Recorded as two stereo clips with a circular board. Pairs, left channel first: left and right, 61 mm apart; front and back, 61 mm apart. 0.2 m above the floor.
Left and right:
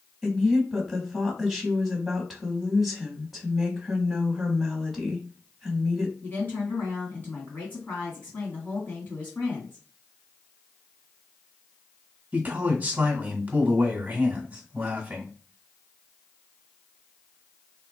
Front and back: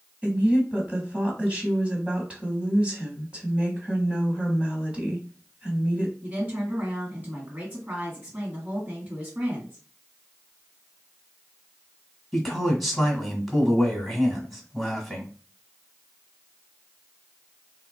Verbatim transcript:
It needed but the thought that she was about to lose him to make her know her malady and meet it. He then turned around and, to my great surprise, explained the whole thing to his friends. She colored slightly and pulled away her hands, laughing.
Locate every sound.
0.2 s a woman speaking: 175° right, 1.3 m
6.2 s a woman speaking: 130° left, 1.9 m
12.3 s a man speaking: 85° right, 1.4 m